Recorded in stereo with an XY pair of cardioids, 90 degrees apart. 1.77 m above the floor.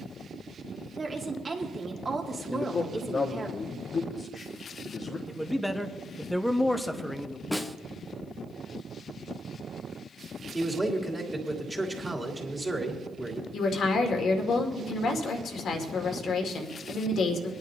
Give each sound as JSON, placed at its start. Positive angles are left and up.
{"t": 1.0, "sound": "a woman speaking", "azimuth_deg": -35, "distance_m": 2.5}
{"t": 2.5, "sound": "a man speaking", "azimuth_deg": 50, "distance_m": 1.6}
{"t": 5.3, "sound": "a man speaking", "azimuth_deg": 5, "distance_m": 1.2}
{"t": 7.5, "sound": "a snare drum", "azimuth_deg": 5, "distance_m": 0.9}
{"t": 10.5, "sound": "a man speaking", "azimuth_deg": -15, "distance_m": 3.0}
{"t": 13.5, "sound": "a woman speaking", "azimuth_deg": 65, "distance_m": 2.0}